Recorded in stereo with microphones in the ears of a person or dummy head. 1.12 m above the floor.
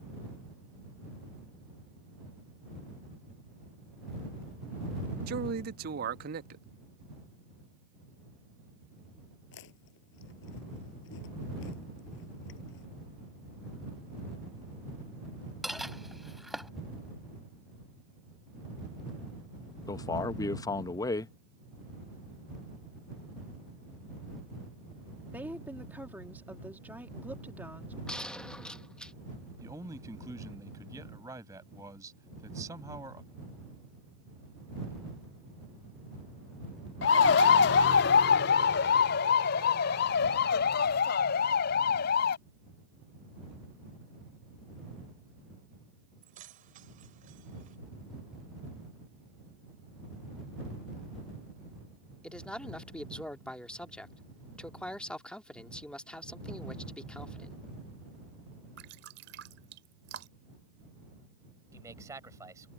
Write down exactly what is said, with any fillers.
Generally, the two are connected. So far, we have found a way. They had been the coverings of those giant glyptodons. The only conclusion they could yet arrive at was that somehow or other. It is not enough to be absorbed by your subject. To acquire self-confidence, you must have something in which to be confident. You make sacrifice.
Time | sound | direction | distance
5.3 | a man speaking | 55° right (ahead or behind) | ?
9.5 | chewing | 70° left (ahead or behind) | ?
15.6 | dishes clattering | centre (ahead or behind) | ?
19.9 | a man speaking | 20° left (ahead or behind) | ?
25.3 | a woman speaking | 10° right (ahead or behind) | ?
28.1 | a gunshot | 5° left (ahead or behind) | ?
29.6 | a man speaking | 20° right (ahead or behind) | ?
37.0 | a siren | 65° left (ahead or behind) | ?
46.2 | keys jangling | 45° right (ahead or behind) | ?
52.2 | a man speaking | 10° left (ahead or behind) | ?
58.8 | dripping | 65° right (ahead or behind) | ?
61.7 | a man speaking | 20° right (ahead or behind) | ?